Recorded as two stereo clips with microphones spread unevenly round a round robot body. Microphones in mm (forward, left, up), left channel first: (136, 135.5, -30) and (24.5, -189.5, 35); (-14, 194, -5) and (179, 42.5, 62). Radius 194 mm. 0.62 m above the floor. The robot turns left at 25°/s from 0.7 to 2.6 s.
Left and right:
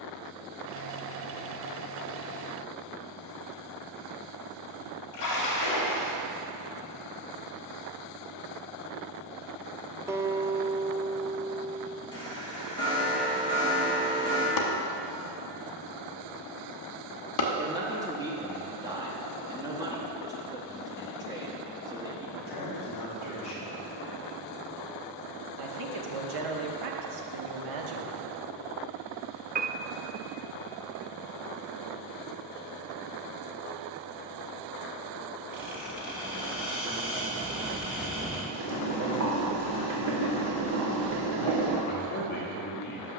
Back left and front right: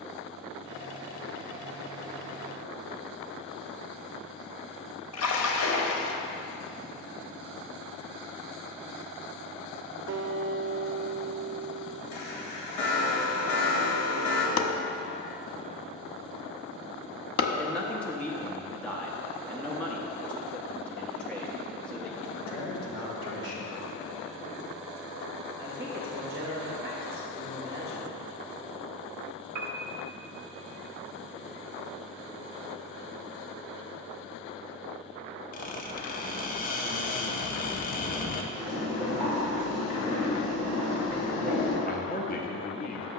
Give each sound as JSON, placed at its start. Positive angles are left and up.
{"t": 5.1, "sound": "a splash", "azimuth_deg": 120, "distance_m": 1.1}
{"t": 10.1, "sound": "a guitar", "azimuth_deg": -30, "distance_m": 0.5}
{"t": 12.1, "sound": "a chime", "azimuth_deg": 155, "distance_m": 2.0}
{"t": 14.6, "sound": "chopping", "azimuth_deg": 100, "distance_m": 0.8}
{"t": 17.6, "sound": "a man speaking", "azimuth_deg": 160, "distance_m": 0.9}
{"t": 22.4, "sound": "a man speaking", "azimuth_deg": 140, "distance_m": 2.0}
{"t": 25.6, "sound": "a man speaking", "azimuth_deg": -130, "distance_m": 1.0}
{"t": 29.6, "sound": "a piano", "azimuth_deg": -45, "distance_m": 0.5}
{"t": 35.5, "sound": "a squeak", "azimuth_deg": 155, "distance_m": 0.7}
{"t": 38.5, "sound": "boiling", "azimuth_deg": -135, "distance_m": 1.9}
{"t": 41.9, "sound": "a man speaking", "azimuth_deg": 120, "distance_m": 0.9}